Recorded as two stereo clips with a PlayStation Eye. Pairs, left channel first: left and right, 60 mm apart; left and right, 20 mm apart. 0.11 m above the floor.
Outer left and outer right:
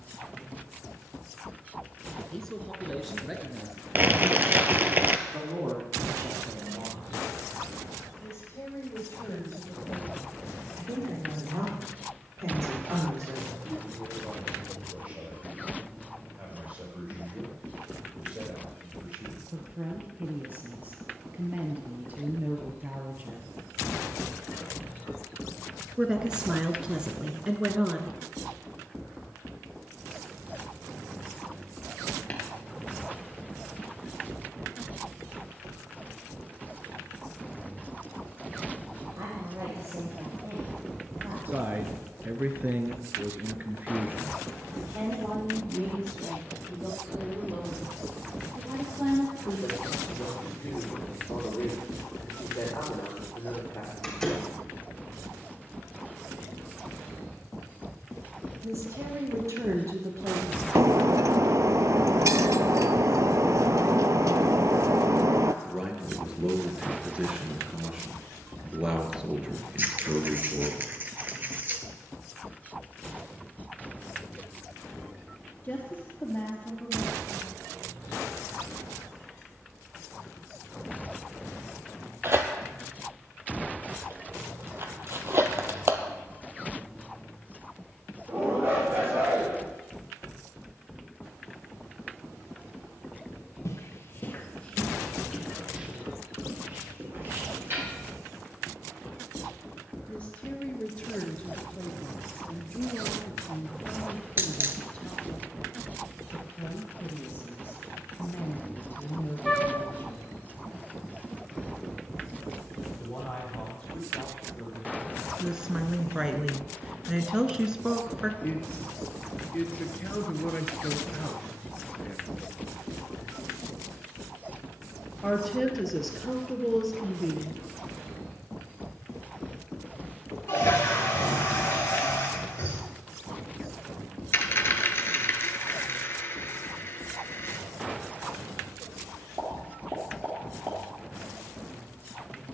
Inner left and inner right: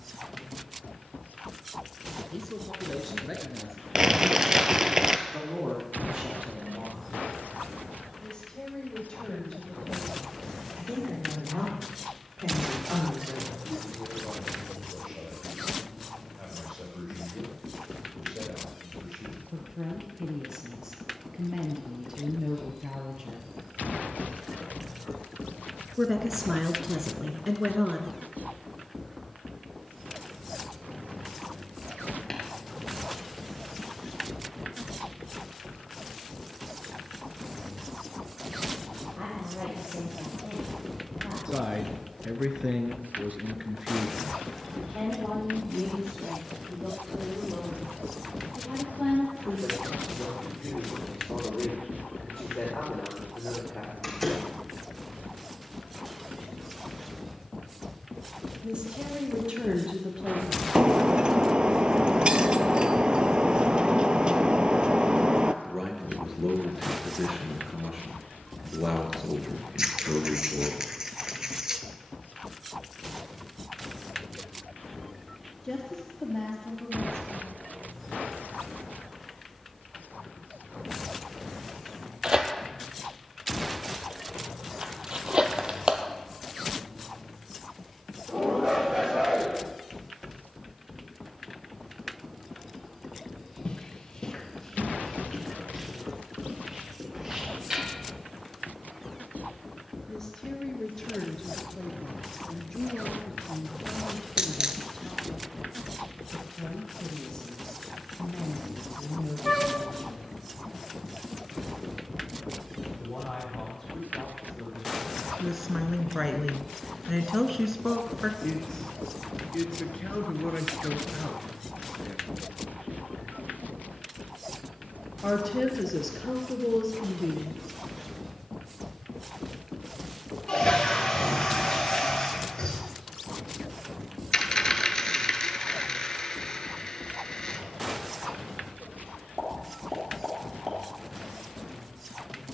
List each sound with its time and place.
2.2 s a man speaking: 15° left (ahead or behind), 1.1 m; by 3.9 s 10° right (ahead or behind), 1.7 m
4.0 s crumpling: 35° right (ahead or behind), 0.8 m
5.3 s a man speaking: 60° right (ahead or behind), 4 m
8.2 s a woman speaking: 50° left (ahead or behind), 7 m
10.8 s a woman speaking: 60° right (ahead or behind), 6 m
13.6 s a man speaking: 25° right (ahead or behind), 5.5 m
19.5 s a woman speaking: 30° right (ahead or behind), 1.8 m
26.0 s a woman speaking: 15° right (ahead or behind), 1.1 m
32.3 s tapping: 30° left (ahead or behind), 2.0 m
39.1 s a woman speaking: 65° right (ahead or behind), 3.5 m
41.5 s a man speaking: 35° right (ahead or behind), 1.2 m
44.7 s a woman speaking: 35° right (ahead or behind), 7 m
49.5 s a man speaking: 35° left (ahead or behind), 7.5 m
54.0 s a door slam: 10° left (ahead or behind), 4 m
58.6 s a woman speaking: 60° right (ahead or behind), 2.5 m
60.8 s breaking glass: 65° right (ahead or behind), 0.5 m
65.6 s a man speaking: 15° right (ahead or behind), 1.9 m
69.8 s scissors: 35° right (ahead or behind), 1.1 m
75.6 s a woman speaking: 30° left (ahead or behind), 3 m
82.2 s tearing paper: 45° right (ahead or behind), 1.2 m
88.3 s a shout: 45° right (ahead or behind), 4.5 m
93.7 s footsteps: 55° left (ahead or behind), 2 m; by 97.8 s 45° right (ahead or behind), 4.5 m
100.1 s a woman speaking: 25° left (ahead or behind), 1.4 m
104.4 s a dropped coin: 40° right (ahead or behind), 0.9 m
106.3 s a woman speaking: 45° left (ahead or behind), 2.5 m
109.5 s a flute: 5° left (ahead or behind), 3 m
113.0 s a man speaking: 20° left (ahead or behind), 6.5 m
115.4 s a woman speaking: 15° right (ahead or behind), 1.0 m
118.4 s a man speaking: 30° left (ahead or behind), 1.4 m
125.2 s a woman speaking: centre (ahead or behind), 2.0 m
130.5 s a toilet flushing: 50° left (ahead or behind), 5 m
134.3 s a dropped coin: 45° left (ahead or behind), 0.9 m
139.4 s a pop: 35° right (ahead or behind), 3.5 m